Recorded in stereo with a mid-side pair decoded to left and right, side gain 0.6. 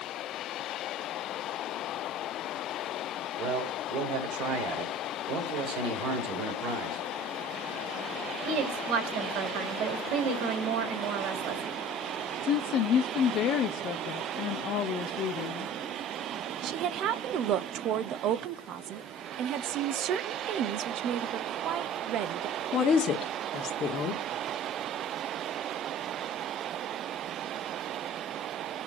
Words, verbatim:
Well, we'll have a try at it. Won't do us any harm to win a prize. Phoenix watched them for a time, but it was plainly growing more and more restless. Simpson, he's been very spoken and always reading. She had happened to look toward the open closet and had seen certain things which made her quite ready to... What is it? asked the oak.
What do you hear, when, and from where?
3.4 s a man speaking: 70° right, 4 m
8.4 s a woman speaking: 70° right, 4 m
12.4 s a woman speaking: 55° left, 0.7 m
16.6 s a woman speaking: 60° right, 0.8 m
22.7 s a woman speaking: 45° left, 1.8 m